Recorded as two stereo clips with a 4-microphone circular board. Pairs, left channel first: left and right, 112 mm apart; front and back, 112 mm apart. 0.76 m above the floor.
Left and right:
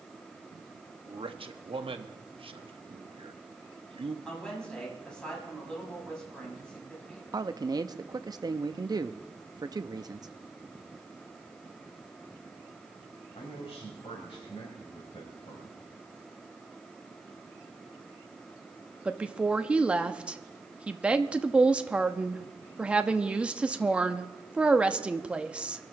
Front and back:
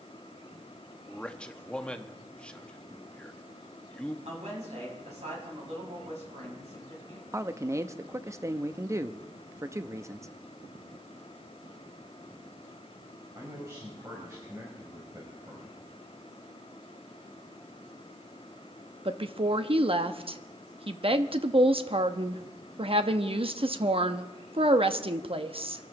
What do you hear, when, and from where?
1.1 s a man speaking: 80° right, 1.1 m
4.2 s a woman speaking: 170° left, 6 m
7.3 s a man speaking: 125° right, 0.6 m
13.3 s a man speaking: 120° left, 4.5 m
19.1 s a woman speaking: 165° right, 0.8 m